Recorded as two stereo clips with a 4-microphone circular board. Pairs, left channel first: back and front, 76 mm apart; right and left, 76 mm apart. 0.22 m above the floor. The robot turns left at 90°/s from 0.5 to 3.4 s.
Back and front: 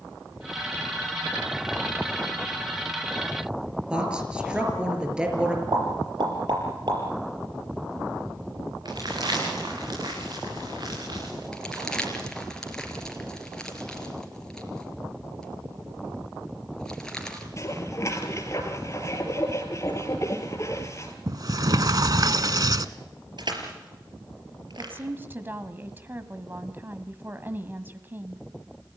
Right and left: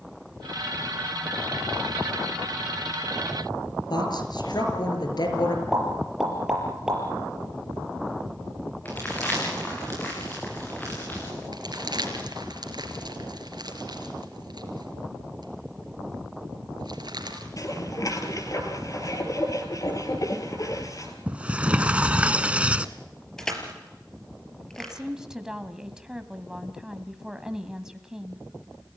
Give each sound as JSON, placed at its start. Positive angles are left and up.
{"t": 3.9, "sound": "a woman speaking", "azimuth_deg": -75, "distance_m": 4.5}
{"t": 5.7, "sound": "a pop", "azimuth_deg": 10, "distance_m": 6.0}
{"t": 8.8, "sound": "crumpling", "azimuth_deg": -25, "distance_m": 8.0}
{"t": 11.5, "sound": "crumpling", "azimuth_deg": 100, "distance_m": 3.5}
{"t": 17.6, "sound": "dishes clattering", "azimuth_deg": -130, "distance_m": 3.0}
{"t": 21.3, "sound": "a sliding door", "azimuth_deg": 20, "distance_m": 0.8}
{"t": 23.4, "sound": "crushing", "azimuth_deg": -10, "distance_m": 3.5}
{"t": 24.8, "sound": "a woman speaking", "azimuth_deg": 15, "distance_m": 1.2}